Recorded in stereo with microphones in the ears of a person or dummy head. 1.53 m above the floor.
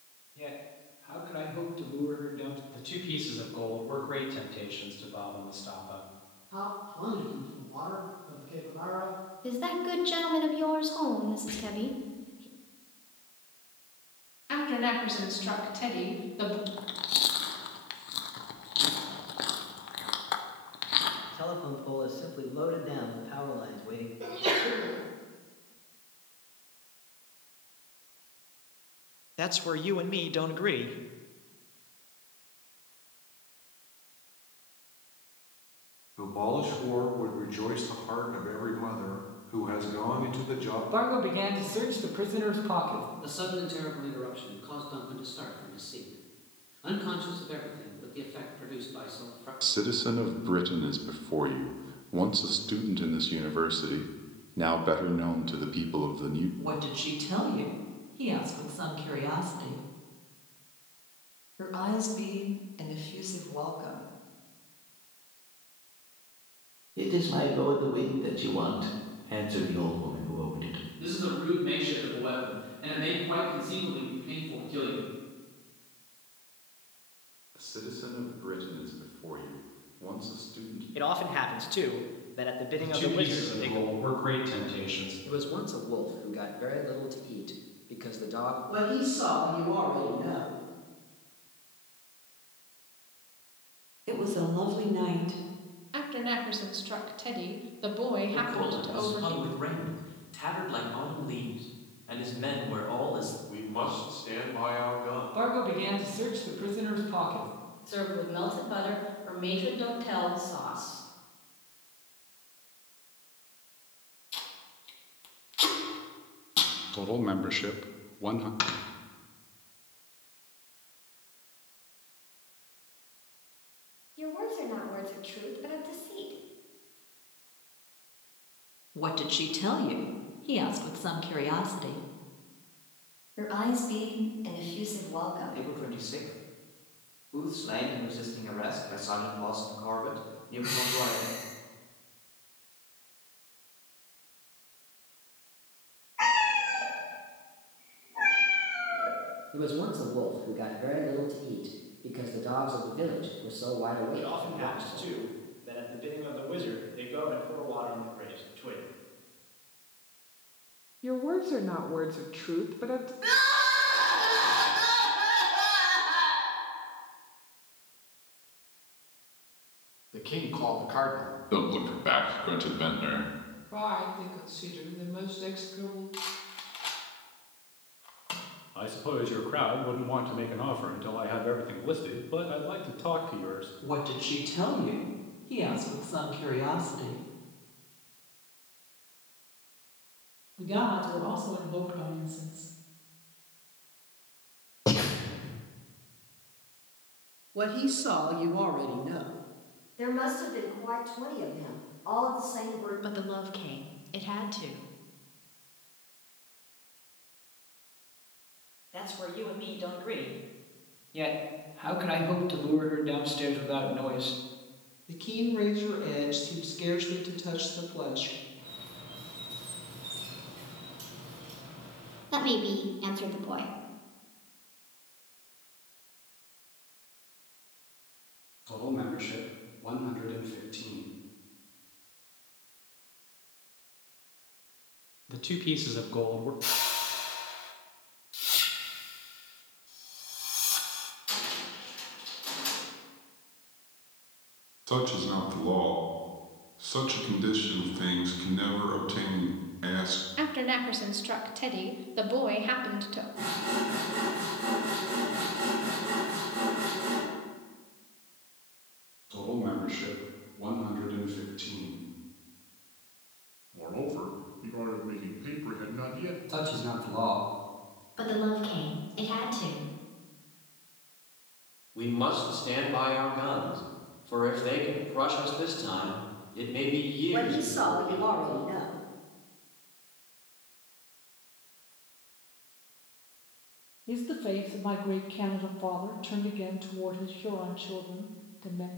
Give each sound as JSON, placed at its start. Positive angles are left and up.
{"t": 0.3, "sound": "a man speaking", "side_deg": 70, "distance_m": 3.5}
{"t": 2.7, "sound": "a man speaking", "side_deg": 60, "distance_m": 1.9}
{"t": 6.5, "sound": "a man speaking", "side_deg": -65, "distance_m": 1.6}
{"t": 9.4, "sound": "a woman speaking", "side_deg": 10, "distance_m": 1.3}
{"t": 11.5, "sound": "whispering", "side_deg": 65, "distance_m": 1.3}
{"t": 14.5, "sound": "a woman speaking", "side_deg": 55, "distance_m": 2.5}
{"t": 16.7, "sound": "chewing", "side_deg": 50, "distance_m": 0.5}
{"t": 21.3, "sound": "a man speaking", "side_deg": 70, "distance_m": 1.5}
{"t": 24.2, "sound": "a sneeze", "side_deg": -35, "distance_m": 2.0}
{"t": 29.4, "sound": "a man speaking", "side_deg": 50, "distance_m": 0.5}
{"t": 36.2, "sound": "a man speaking", "side_deg": 30, "distance_m": 1.2}
{"t": 40.9, "sound": "a man speaking", "side_deg": -15, "distance_m": 1.5}
{"t": 43.2, "sound": "a man speaking", "side_deg": 0, "distance_m": 2.0}
{"t": 49.6, "sound": "a man speaking", "side_deg": -25, "distance_m": 0.5}
{"t": 56.6, "sound": "a woman speaking", "side_deg": -80, "distance_m": 1.6}
{"t": 61.6, "sound": "a woman speaking", "side_deg": 75, "distance_m": 1.6}
{"t": 67.0, "sound": "a man speaking", "side_deg": -30, "distance_m": 0.9}
{"t": 71.0, "sound": "a man speaking", "side_deg": -85, "distance_m": 3.0}
{"t": 77.5, "sound": "a man speaking", "side_deg": -25, "distance_m": 1.0}
{"t": 81.0, "sound": "a man speaking", "side_deg": 65, "distance_m": 0.8}
{"t": 82.8, "sound": "a man speaking", "side_deg": 60, "distance_m": 3.0}
{"t": 85.2, "sound": "a man speaking", "side_deg": 80, "distance_m": 1.2}
{"t": 88.7, "sound": "a woman speaking", "side_deg": -45, "distance_m": 3.0}
{"t": 94.1, "sound": "a woman speaking", "side_deg": -40, "distance_m": 1.0}
{"t": 95.9, "sound": "a woman speaking", "side_deg": -25, "distance_m": 1.0}
{"t": 98.3, "sound": "a man speaking", "side_deg": 85, "distance_m": 2.5}
{"t": 103.5, "sound": "a man speaking", "side_deg": 60, "distance_m": 2.5}
{"t": 105.3, "sound": "a man speaking", "side_deg": -45, "distance_m": 1.7}
{"t": 107.9, "sound": "a woman speaking", "side_deg": 60, "distance_m": 3.0}
{"t": 114.3, "sound": "tape being pulled", "side_deg": 35, "distance_m": 1.4}
{"t": 116.9, "sound": "a man speaking", "side_deg": 5, "distance_m": 0.5}
{"t": 118.6, "sound": "snoring", "side_deg": 85, "distance_m": 0.8}
{"t": 124.2, "sound": "a woman speaking", "side_deg": 40, "distance_m": 2.0}
{"t": 128.9, "sound": "a woman speaking", "side_deg": 60, "distance_m": 0.8}
{"t": 133.4, "sound": "a woman speaking", "side_deg": 50, "distance_m": 2.5}
{"t": 135.5, "sound": "a man speaking", "side_deg": 50, "distance_m": 2.5}
{"t": 140.6, "sound": "breathing", "side_deg": 50, "distance_m": 2.0}
{"t": 146.2, "sound": "a cat meowing", "side_deg": 10, "distance_m": 1.1}
{"t": 149.5, "sound": "a man speaking", "side_deg": -55, "distance_m": 0.6}
{"t": 154.2, "sound": "a man speaking", "side_deg": -35, "distance_m": 2.5}
{"t": 161.0, "sound": "a woman speaking", "side_deg": 0, "distance_m": 0.5}
{"t": 163.2, "sound": "crying", "side_deg": -75, "distance_m": 1.2}
{"t": 170.1, "sound": "a man speaking", "side_deg": 80, "distance_m": 1.7}
{"t": 171.5, "sound": "a man speaking", "side_deg": 60, "distance_m": 1.5}
{"t": 173.7, "sound": "a woman speaking", "side_deg": 10, "distance_m": 1.6}
{"t": 176.1, "sound": "a rattle", "side_deg": 25, "distance_m": 0.8}
{"t": 178.8, "sound": "a man speaking", "side_deg": 35, "distance_m": 0.8}
{"t": 183.8, "sound": "a woman speaking", "side_deg": 80, "distance_m": 3.0}
{"t": 190.6, "sound": "a woman speaking", "side_deg": -30, "distance_m": 1.2}
{"t": 194.9, "sound": "breathing", "side_deg": 15, "distance_m": 0.6}
{"t": 197.6, "sound": "a woman speaking", "side_deg": -50, "distance_m": 0.7}
{"t": 200.0, "sound": "a woman speaking", "side_deg": 40, "distance_m": 1.7}
{"t": 203.0, "sound": "a woman speaking", "side_deg": 65, "distance_m": 1.1}
{"t": 208.9, "sound": "a man speaking", "side_deg": 15, "distance_m": 2.5}
{"t": 211.1, "sound": "a man speaking", "side_deg": 0, "distance_m": 1.9}
{"t": 215.1, "sound": "a woman speaking", "side_deg": 40, "distance_m": 1.4}
{"t": 218.6, "sound": "a squeak", "side_deg": -45, "distance_m": 3.5}
{"t": 222.3, "sound": "a woman speaking", "side_deg": -25, "distance_m": 1.1}
{"t": 228.7, "sound": "a man speaking", "side_deg": 50, "distance_m": 2.5}
{"t": 235.3, "sound": "a man speaking", "side_deg": 75, "distance_m": 0.5}
{"t": 236.6, "sound": "a whoosh", "side_deg": 80, "distance_m": 0.8}
{"t": 241.3, "sound": "a cupboard door", "side_deg": 10, "distance_m": 2.0}
{"t": 244.9, "sound": "a man speaking", "side_deg": -75, "distance_m": 0.9}
{"t": 250.4, "sound": "a woman speaking", "side_deg": -40, "distance_m": 0.8}
{"t": 253.3, "sound": "sawing", "side_deg": -35, "distance_m": 0.9}
{"t": 259.3, "sound": "a man speaking", "side_deg": -50, "distance_m": 1.8}
{"t": 263.7, "sound": "a man speaking", "side_deg": -75, "distance_m": 1.1}
{"t": 266.5, "sound": "a man speaking", "side_deg": -20, "distance_m": 3.5}
{"t": 268.2, "sound": "a woman speaking", "side_deg": 65, "distance_m": 3.0}
{"t": 271.9, "sound": "a man speaking", "side_deg": 30, "distance_m": 2.5}
{"t": 277.3, "sound": "a woman speaking", "side_deg": -50, "distance_m": 1.0}
{"t": 284.1, "sound": "a woman speaking", "side_deg": 30, "distance_m": 0.7}